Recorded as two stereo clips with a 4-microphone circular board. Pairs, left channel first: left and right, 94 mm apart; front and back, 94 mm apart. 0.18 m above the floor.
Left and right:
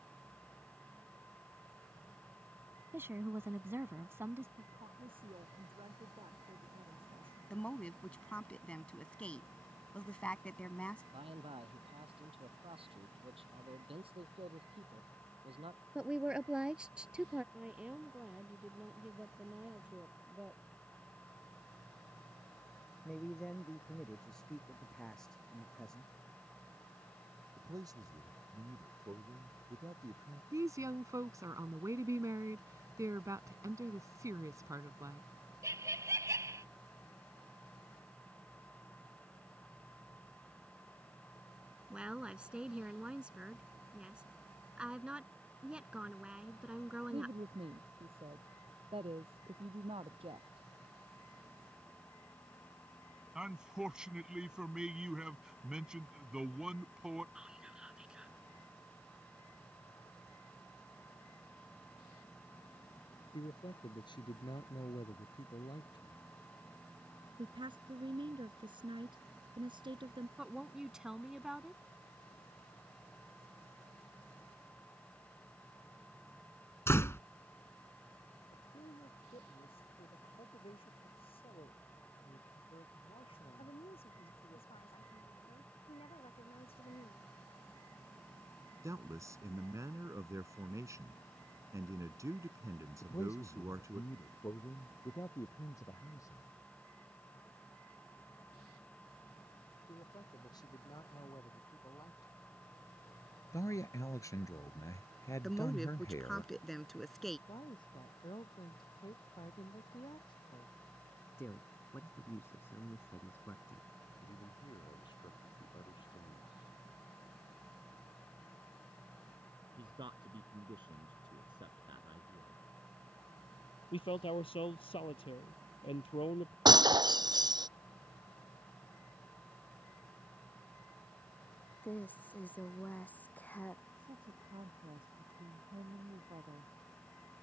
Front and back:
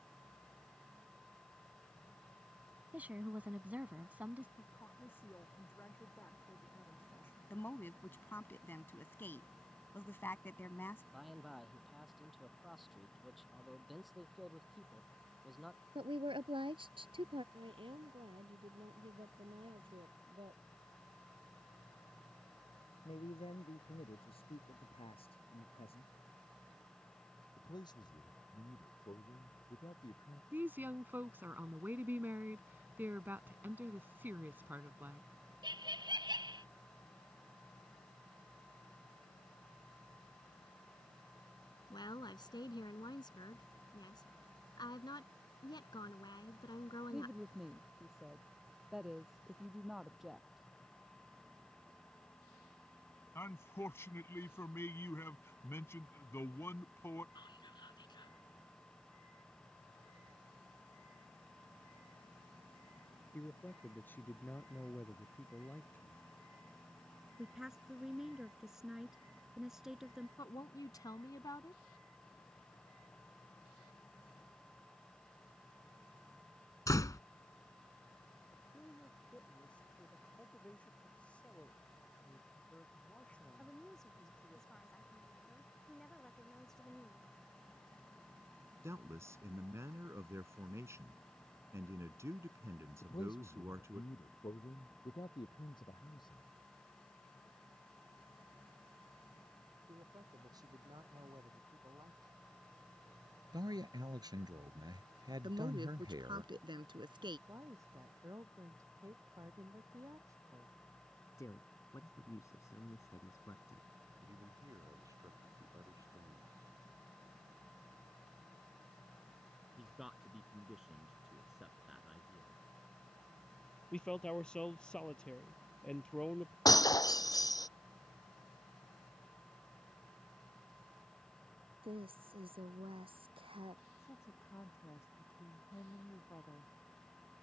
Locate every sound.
2.9 s a woman speaking: 125° right
4.6 s a woman speaking: 70° right
7.5 s a woman speaking: 30° left
11.1 s a man speaking: 90° right
15.9 s a woman speaking: 170° right
17.5 s a woman speaking: 165° right
23.1 s a man speaking: 5° left
27.6 s a man speaking: 40° right
30.5 s a woman speaking: 120° right
35.6 s laughter: 145° right
41.9 s a woman speaking: 15° right
47.1 s a woman speaking: 95° right
53.4 s a man speaking: 20° right
57.4 s whispering: 10° right
63.3 s a man speaking: 65° left
67.4 s a woman speaking: 95° right
70.4 s a woman speaking: 10° right
76.9 s a door slam: 35° left
78.5 s a man speaking: 75° left
83.6 s a woman speaking: 85° left
88.8 s a man speaking: 130° right
93.0 s a man speaking: 35° left
99.9 s a man speaking: 135° left
103.5 s a man speaking: 140° left
105.4 s a woman speaking: straight behind
107.5 s a woman speaking: 125° left
111.4 s a man speaking: 40° left
114.2 s a man speaking: 125° left
119.8 s a man speaking: 95° right
123.9 s a man speaking: 80° left
126.7 s breaking glass: 50° right
131.8 s a woman speaking: 165° left
134.0 s a woman speaking: 60° right